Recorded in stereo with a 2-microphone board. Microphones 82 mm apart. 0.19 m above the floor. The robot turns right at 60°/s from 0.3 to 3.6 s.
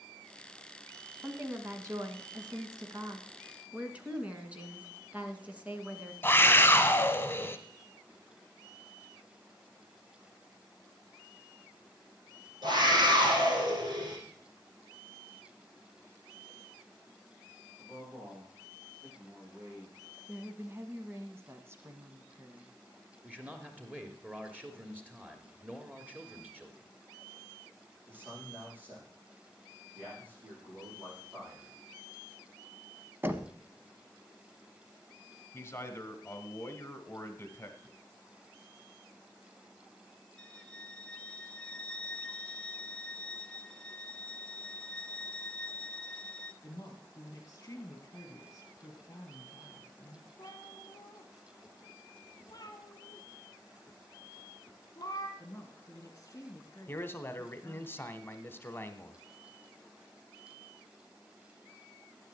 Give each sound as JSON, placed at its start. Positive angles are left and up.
{"t": 1.2, "sound": "a woman speaking", "azimuth_deg": -160, "distance_m": 2.0}
{"t": 6.2, "sound": "a scream", "side_deg": 25, "distance_m": 1.3}
{"t": 12.6, "sound": "a scream", "side_deg": -60, "distance_m": 6.5}
{"t": 17.8, "sound": "a man speaking", "side_deg": -15, "distance_m": 9.0}
{"t": 20.3, "sound": "a woman speaking", "side_deg": -30, "distance_m": 1.2}
{"t": 23.2, "sound": "a man speaking", "side_deg": -20, "distance_m": 2.5}
{"t": 28.1, "sound": "a man speaking", "side_deg": -25, "distance_m": 9.5}
{"t": 33.2, "sound": "knocking", "side_deg": -25, "distance_m": 1.1}
{"t": 35.5, "sound": "a man speaking", "side_deg": 30, "distance_m": 1.7}
{"t": 40.4, "sound": "a violin", "side_deg": 10, "distance_m": 0.5}
{"t": 46.6, "sound": "a woman speaking", "side_deg": 35, "distance_m": 3.0}
{"t": 50.4, "sound": "a cat meowing", "side_deg": 45, "distance_m": 1.9}
{"t": 55.4, "sound": "a woman speaking", "side_deg": 35, "distance_m": 2.5}
{"t": 56.9, "sound": "a man speaking", "side_deg": 25, "distance_m": 1.1}